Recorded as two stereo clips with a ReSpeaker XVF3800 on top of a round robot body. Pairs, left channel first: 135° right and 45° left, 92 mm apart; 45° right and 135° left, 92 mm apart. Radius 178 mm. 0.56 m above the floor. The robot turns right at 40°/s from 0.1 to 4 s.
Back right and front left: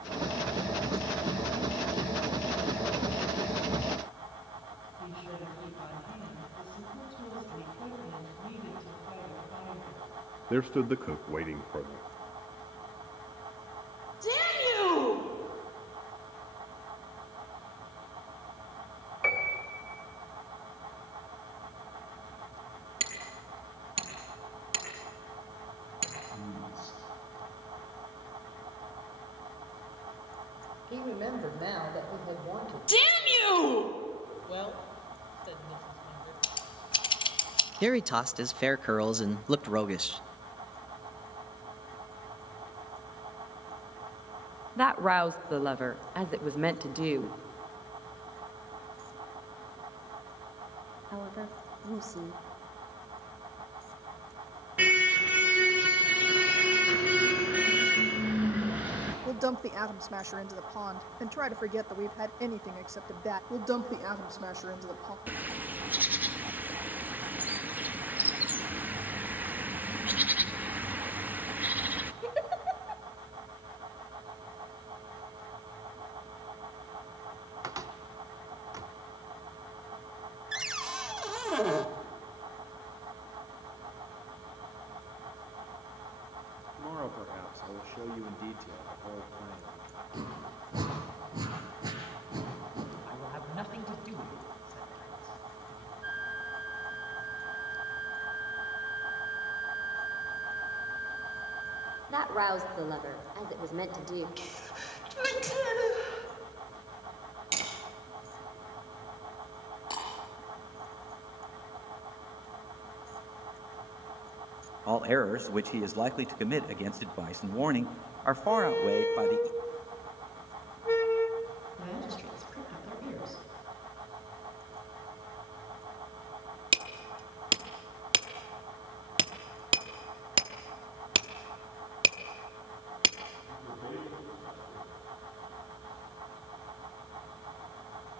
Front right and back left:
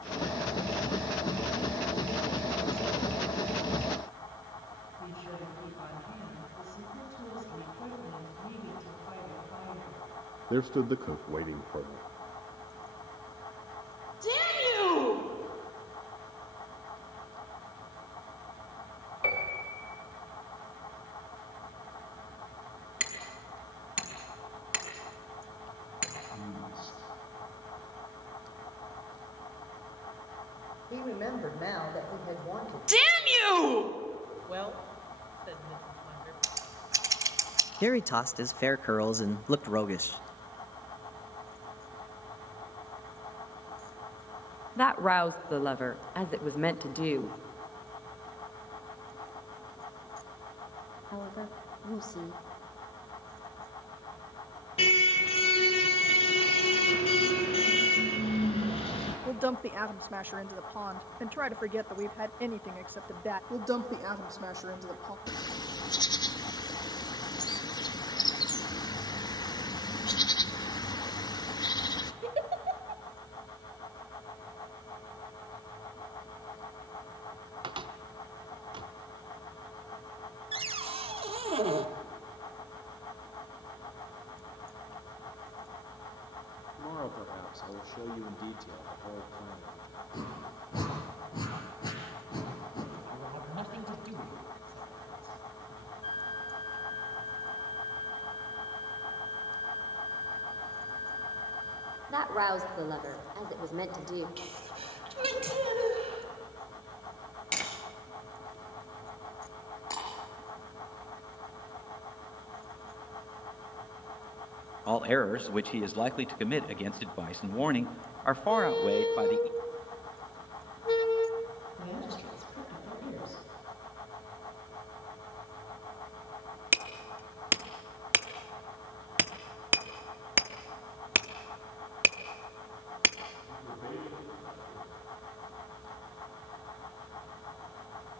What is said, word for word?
Be sure to keep on hand the secret tools and equipment needed to fight a fire. There stood the cook waiting for them. Damn you! He remembered now that he had wanted. Damn you! Well, said Missus Munger. Harry tossed his fair curls and looked roguish. That roused the lover, as it was meant to do. However, we'll see. We'll dump the Atom Smasher into the pond, and try to forget that we've had anything except a bat. We'll dump the Atom Smasher into the pond. Tomorrow, perhaps, I will show you in detail the whole plan. I will have nothing to do with it, said Alice. That roused the lover, as it was meant to do. All errors which he is likely to commit against advice and warning are far outweighed by the... Magistrates could have their ears.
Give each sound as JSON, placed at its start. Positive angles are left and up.
{"t": 5.0, "sound": "a woman speaking", "azimuth_deg": -105, "distance_m": 7.5}
{"t": 10.5, "sound": "a man speaking", "azimuth_deg": 115, "distance_m": 0.8}
{"t": 14.2, "sound": "a shout", "azimuth_deg": -90, "distance_m": 2.5}
{"t": 19.2, "sound": "a piano", "azimuth_deg": -50, "distance_m": 4.0}
{"t": 23.0, "sound": "hammering", "azimuth_deg": 55, "distance_m": 5.5}
{"t": 26.3, "sound": "a man speaking", "azimuth_deg": -75, "distance_m": 9.0}
{"t": 30.9, "sound": "a woman speaking", "azimuth_deg": 10, "distance_m": 2.5}
{"t": 32.9, "sound": "a shout", "azimuth_deg": -145, "distance_m": 2.0}
{"t": 34.5, "sound": "a woman speaking", "azimuth_deg": -155, "distance_m": 3.0}
{"t": 36.4, "sound": "scissors", "azimuth_deg": -170, "distance_m": 0.6}
{"t": 37.8, "sound": "a man speaking", "azimuth_deg": -30, "distance_m": 0.6}
{"t": 44.8, "sound": "a woman speaking", "azimuth_deg": -5, "distance_m": 1.2}
{"t": 51.1, "sound": "a woman speaking", "azimuth_deg": -5, "distance_m": 1.5}
{"t": 54.8, "sound": "a car horn", "azimuth_deg": -30, "distance_m": 4.0}
{"t": 59.2, "sound": "a woman speaking", "azimuth_deg": 80, "distance_m": 0.8}
{"t": 63.5, "sound": "a woman speaking", "azimuth_deg": 90, "distance_m": 1.5}
{"t": 65.3, "sound": "a bird", "azimuth_deg": -25, "distance_m": 1.2}
{"t": 72.2, "sound": "a giggle", "azimuth_deg": 135, "distance_m": 0.9}
{"t": 77.6, "sound": "a cupboard door", "azimuth_deg": 100, "distance_m": 0.6}
{"t": 80.5, "sound": "a cupboard door", "azimuth_deg": 125, "distance_m": 1.3}
{"t": 86.8, "sound": "a man speaking", "azimuth_deg": -10, "distance_m": 1.7}
{"t": 90.1, "sound": "a whoosh", "azimuth_deg": -5, "distance_m": 5.5}
{"t": 93.0, "sound": "a man speaking", "azimuth_deg": 145, "distance_m": 4.5}
{"t": 96.0, "sound": "a flute", "azimuth_deg": -35, "distance_m": 1.2}
{"t": 102.1, "sound": "a woman speaking", "azimuth_deg": 90, "distance_m": 2.5}
{"t": 104.4, "sound": "a sneeze", "azimuth_deg": 135, "distance_m": 4.0}
{"t": 107.5, "sound": "tapping", "azimuth_deg": 35, "distance_m": 3.0}
{"t": 109.9, "sound": "breaking glass", "azimuth_deg": -100, "distance_m": 7.0}
{"t": 114.9, "sound": "a man speaking", "azimuth_deg": 15, "distance_m": 1.2}
{"t": 118.5, "sound": "a squeak", "azimuth_deg": -75, "distance_m": 1.0}
{"t": 121.8, "sound": "a woman speaking", "azimuth_deg": -50, "distance_m": 8.5}
{"t": 126.7, "sound": "hammering", "azimuth_deg": 65, "distance_m": 1.0}
{"t": 133.5, "sound": "a man speaking", "azimuth_deg": -95, "distance_m": 8.5}